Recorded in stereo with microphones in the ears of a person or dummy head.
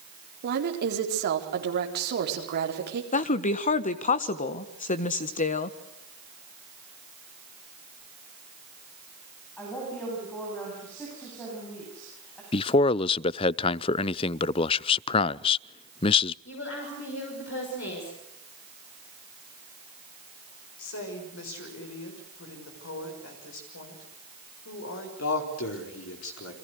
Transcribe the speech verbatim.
Climate is itself a direct source of gratification. That would be hardly possible, said Missus Dale. I won't be able to go around for six or seven weeks. Before Elizabeth had time for anything but a blush of surprise, Missus You will ask me who the person is. Say, Mister Idiot, put in the poet at this point. Who are you? Doctor, he exclaimed.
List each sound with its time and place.
0.4 s a woman speaking: 55° right (ahead or behind), 4 m
3.1 s a woman speaking: 40° left (ahead or behind), 1.5 m
9.6 s a woman speaking: 10° left (ahead or behind), 8.5 m
12.5 s a man speaking: 30° left (ahead or behind), 0.5 m
16.4 s a woman speaking: 80° left, 6.5 m
20.8 s a woman speaking: 75° left (ahead or behind), 6.5 m
25.2 s a man speaking: 85° left, 4.5 m